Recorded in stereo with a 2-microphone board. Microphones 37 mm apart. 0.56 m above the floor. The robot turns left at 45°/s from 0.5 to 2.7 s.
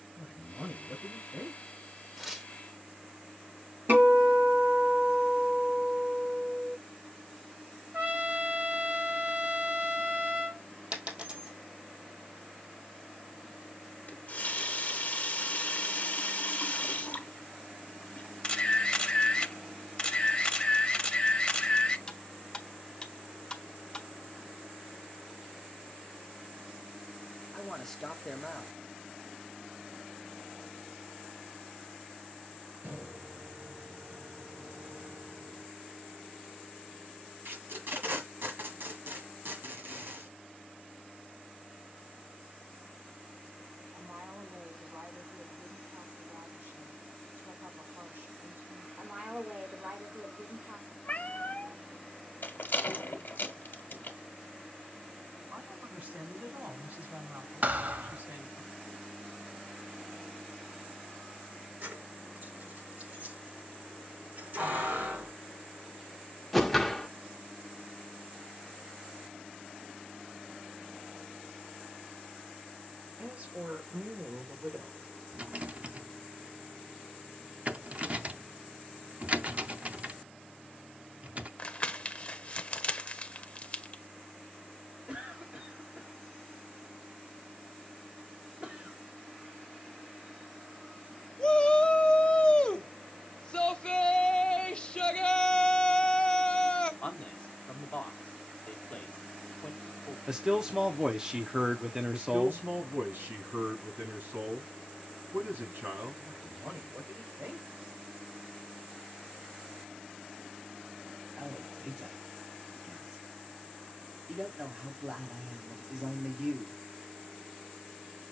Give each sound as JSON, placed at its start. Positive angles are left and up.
{"t": 0.2, "sound": "a man speaking", "azimuth_deg": 0, "distance_m": 3.0}
{"t": 2.2, "sound": "tearing paper", "side_deg": 0, "distance_m": 1.0}
{"t": 3.9, "sound": "a guitar", "side_deg": -70, "distance_m": 3.0}
{"t": 7.9, "sound": "a trumpet", "side_deg": -35, "distance_m": 1.0}
{"t": 10.9, "sound": "a dropped coin", "side_deg": -45, "distance_m": 2.0}
{"t": 14.1, "sound": "a running tap", "side_deg": 50, "distance_m": 1.1}
{"t": 18.4, "sound": "a camera shutter", "side_deg": 30, "distance_m": 0.7}
{"t": 22.1, "sound": "cutlery clinking", "side_deg": 25, "distance_m": 0.6}
{"t": 27.5, "sound": "a man speaking", "side_deg": 10, "distance_m": 0.9}
{"t": 32.8, "sound": "a microwave", "side_deg": -70, "distance_m": 2.0}
{"t": 37.5, "sound": "tape being pulled", "side_deg": -80, "distance_m": 1.4}
{"t": 43.9, "sound": "a woman speaking", "side_deg": -70, "distance_m": 3.5}
{"t": 49.0, "sound": "a woman speaking", "side_deg": -35, "distance_m": 1.9}
{"t": 51.0, "sound": "a cat meowing", "side_deg": 40, "distance_m": 0.7}
{"t": 52.4, "sound": "a rattle", "side_deg": 65, "distance_m": 1.5}
{"t": 55.5, "sound": "a woman speaking", "side_deg": -50, "distance_m": 4.5}
{"t": 57.6, "sound": "a thud", "side_deg": -50, "distance_m": 0.6}
{"t": 61.8, "sound": "keys jangling", "side_deg": -60, "distance_m": 3.5}
{"t": 66.5, "sound": "a whoosh", "side_deg": 5, "distance_m": 0.8}
{"t": 73.2, "sound": "a woman speaking", "side_deg": -45, "distance_m": 2.0}
{"t": 75.3, "sound": "a rattle", "side_deg": -40, "distance_m": 0.5}
{"t": 81.6, "sound": "crumpling", "side_deg": 30, "distance_m": 0.5}
{"t": 85.1, "sound": "a cough", "side_deg": -30, "distance_m": 1.4}
{"t": 91.4, "sound": "a shout", "side_deg": 30, "distance_m": 0.7}
{"t": 97.0, "sound": "a man speaking", "side_deg": 35, "distance_m": 1.4}
{"t": 100.3, "sound": "a man speaking", "side_deg": -20, "distance_m": 0.7}
{"t": 102.1, "sound": "a man speaking", "side_deg": -75, "distance_m": 3.5}
{"t": 106.2, "sound": "a man speaking", "side_deg": -65, "distance_m": 2.5}
{"t": 111.4, "sound": "a man speaking", "side_deg": -25, "distance_m": 1.3}